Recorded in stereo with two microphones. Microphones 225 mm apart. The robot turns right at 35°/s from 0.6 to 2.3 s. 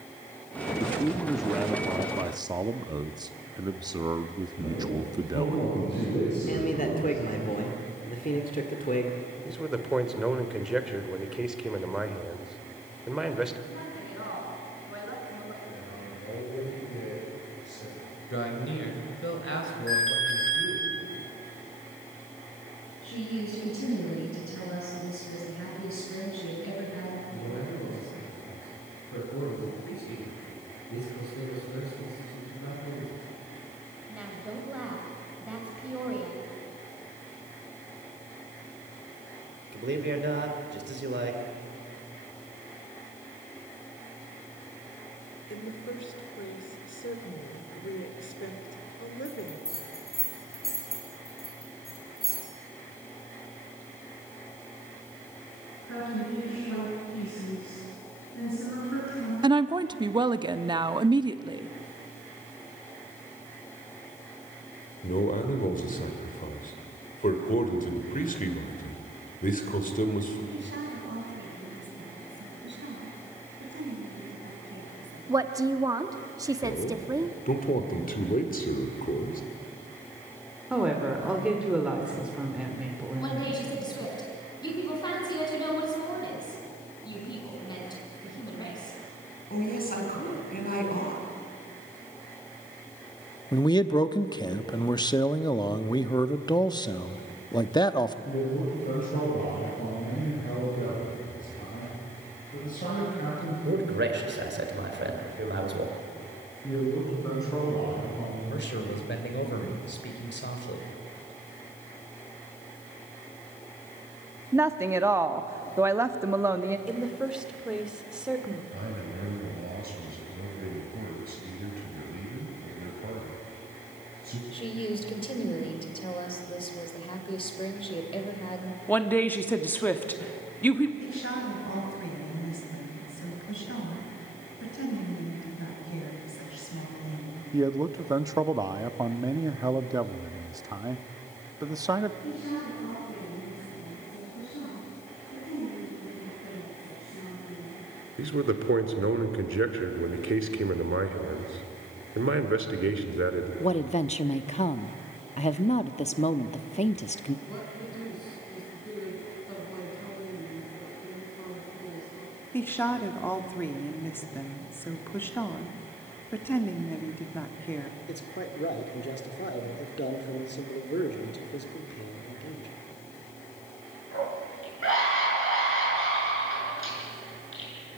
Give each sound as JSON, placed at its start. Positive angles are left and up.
{"t": 0.8, "sound": "a man speaking", "azimuth_deg": 160, "distance_m": 0.6}
{"t": 4.6, "sound": "a man speaking", "side_deg": 50, "distance_m": 6.5}
{"t": 6.5, "sound": "a man speaking", "side_deg": 40, "distance_m": 2.0}
{"t": 9.4, "sound": "a man speaking", "side_deg": -5, "distance_m": 1.6}
{"t": 13.7, "sound": "a woman speaking", "side_deg": 75, "distance_m": 5.5}
{"t": 15.7, "sound": "a man speaking", "side_deg": 55, "distance_m": 9.5}
{"t": 18.3, "sound": "a man speaking", "side_deg": 60, "distance_m": 3.0}
{"t": 19.9, "sound": "an alarm", "side_deg": 75, "distance_m": 7.0}
{"t": 23.0, "sound": "a woman speaking", "side_deg": 80, "distance_m": 9.0}
{"t": 27.3, "sound": "a man speaking", "side_deg": 75, "distance_m": 9.5}
{"t": 34.1, "sound": "a woman speaking", "side_deg": -5, "distance_m": 3.5}
{"t": 39.7, "sound": "a man speaking", "side_deg": -50, "distance_m": 2.5}
{"t": 45.5, "sound": "a woman speaking", "side_deg": 60, "distance_m": 2.0}
{"t": 49.2, "sound": "a bell", "side_deg": 45, "distance_m": 4.0}
{"t": 55.8, "sound": "a woman speaking", "side_deg": 80, "distance_m": 8.0}
{"t": 59.4, "sound": "a woman speaking", "side_deg": -20, "distance_m": 0.7}
{"t": 65.0, "sound": "a man speaking", "side_deg": 35, "distance_m": 2.0}
{"t": 70.5, "sound": "a woman speaking", "side_deg": -55, "distance_m": 4.0}
{"t": 75.3, "sound": "a woman speaking", "side_deg": -15, "distance_m": 1.0}
{"t": 76.6, "sound": "a man speaking", "side_deg": 40, "distance_m": 2.0}
{"t": 80.7, "sound": "a woman speaking", "side_deg": -5, "distance_m": 2.0}
{"t": 83.2, "sound": "a woman speaking", "side_deg": 20, "distance_m": 6.0}
{"t": 89.5, "sound": "a woman speaking", "side_deg": 40, "distance_m": 4.5}
{"t": 93.5, "sound": "a man speaking", "side_deg": 20, "distance_m": 0.6}
{"t": 98.2, "sound": "a man speaking", "side_deg": 35, "distance_m": 8.5}
{"t": 103.7, "sound": "a man speaking", "side_deg": -55, "distance_m": 3.0}
{"t": 106.6, "sound": "a man speaking", "side_deg": 15, "distance_m": 7.0}
{"t": 108.5, "sound": "a man speaking", "side_deg": 55, "distance_m": 2.5}
{"t": 114.5, "sound": "a woman speaking", "side_deg": -10, "distance_m": 0.9}
{"t": 116.9, "sound": "a woman speaking", "side_deg": -5, "distance_m": 1.7}
{"t": 118.7, "sound": "a man speaking", "side_deg": -45, "distance_m": 3.0}
{"t": 124.5, "sound": "a woman speaking", "side_deg": 25, "distance_m": 2.5}
{"t": 128.9, "sound": "a woman speaking", "side_deg": 10, "distance_m": 1.1}
{"t": 131.0, "sound": "a woman speaking", "side_deg": 65, "distance_m": 4.5}
{"t": 137.5, "sound": "a man speaking", "side_deg": -15, "distance_m": 0.7}
{"t": 142.2, "sound": "a woman speaking", "side_deg": 80, "distance_m": 9.0}
{"t": 148.2, "sound": "a man speaking", "side_deg": -65, "distance_m": 1.7}
{"t": 153.6, "sound": "a woman speaking", "side_deg": 30, "distance_m": 0.7}
{"t": 157.5, "sound": "a woman speaking", "side_deg": 20, "distance_m": 7.0}
{"t": 162.5, "sound": "a woman speaking", "side_deg": 10, "distance_m": 1.4}
{"t": 168.1, "sound": "a man speaking", "side_deg": 50, "distance_m": 1.8}
{"t": 174.1, "sound": "a scream", "side_deg": 65, "distance_m": 8.5}